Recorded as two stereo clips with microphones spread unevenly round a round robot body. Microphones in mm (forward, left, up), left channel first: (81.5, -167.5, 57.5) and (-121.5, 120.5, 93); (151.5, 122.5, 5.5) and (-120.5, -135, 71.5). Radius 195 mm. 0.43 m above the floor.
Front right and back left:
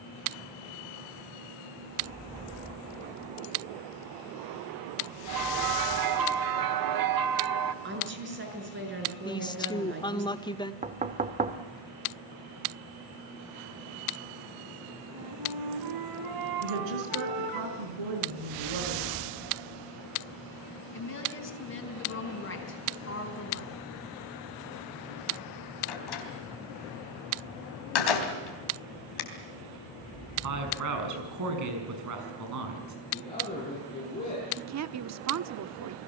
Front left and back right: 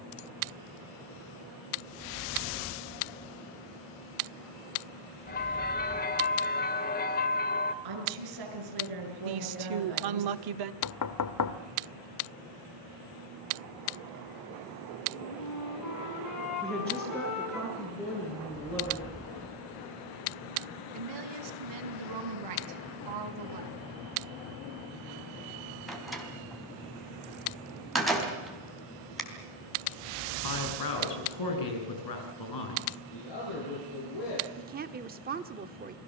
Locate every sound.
5.3 s a bell: 100° left, 1.1 m
7.8 s a woman speaking: 175° right, 6.5 m
9.2 s a woman speaking: 125° right, 1.2 m
10.8 s knocking: 50° left, 1.2 m
15.1 s a flute: 90° left, 3 m
16.6 s a woman speaking: 130° left, 6 m
20.9 s a woman speaking: 110° right, 4.5 m
25.9 s a door slam: 45° right, 3.5 m
30.4 s a woman speaking: 80° left, 5.5 m
33.1 s a man speaking: 20° left, 7.5 m
34.6 s a woman speaking: 155° left, 1.0 m